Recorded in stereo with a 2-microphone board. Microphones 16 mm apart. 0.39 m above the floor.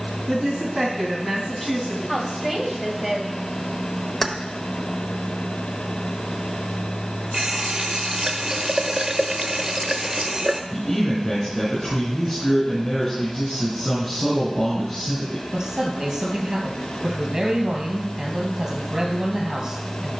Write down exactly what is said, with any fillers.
The Disaffected of Massachusetts. How strange this is. He even hints that between his spirit and theirs existed some subtle bond of sympathy. But suddenly something happened, which was very annoying and unpleasant for everyone in the house.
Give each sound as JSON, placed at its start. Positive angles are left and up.
{"t": 0.3, "sound": "a woman speaking", "side_deg": 5, "distance_m": 3.0}
{"t": 2.1, "sound": "a woman speaking", "side_deg": 15, "distance_m": 2.5}
{"t": 4.2, "sound": "keys jangling", "side_deg": 20, "distance_m": 1.0}
{"t": 7.3, "sound": "a running tap", "side_deg": -30, "distance_m": 0.6}
{"t": 10.7, "sound": "a man speaking", "side_deg": 25, "distance_m": 4.5}
{"t": 15.5, "sound": "a man speaking", "side_deg": -35, "distance_m": 3.0}